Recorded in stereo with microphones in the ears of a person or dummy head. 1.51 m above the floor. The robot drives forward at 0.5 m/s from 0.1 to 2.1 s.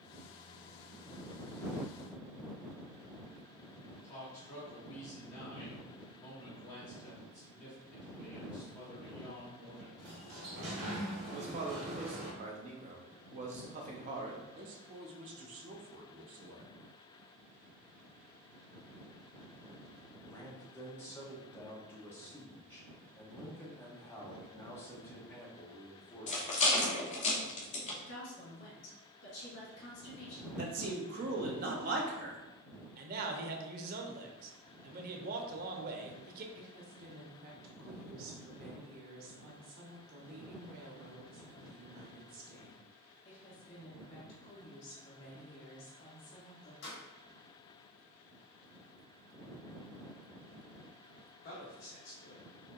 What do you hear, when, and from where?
3.8 s a man speaking: 15° left (ahead or behind), 2.0 m
10.0 s a sliding door: 60° right (ahead or behind), 1.9 m
11.3 s a man speaking: 40° right (ahead or behind), 0.7 m
14.6 s a man speaking: 45° right (ahead or behind), 0.6 m
20.3 s a man speaking: 10° left (ahead or behind), 0.8 m
26.3 s a rattle: 40° left (ahead or behind), 0.8 m
28.1 s a woman speaking: 75° left (ahead or behind), 1.6 m
30.6 s a man speaking: 50° right (ahead or behind), 0.8 m
33.0 s a man speaking: 55° right (ahead or behind), 0.7 m
36.5 s a woman speaking: 55° right (ahead or behind), 1.3 m
43.2 s a woman speaking: 35° left (ahead or behind), 1.1 m
46.8 s a pop: 65° left (ahead or behind), 1.7 m
51.4 s a man speaking: 55° left (ahead or behind), 0.8 m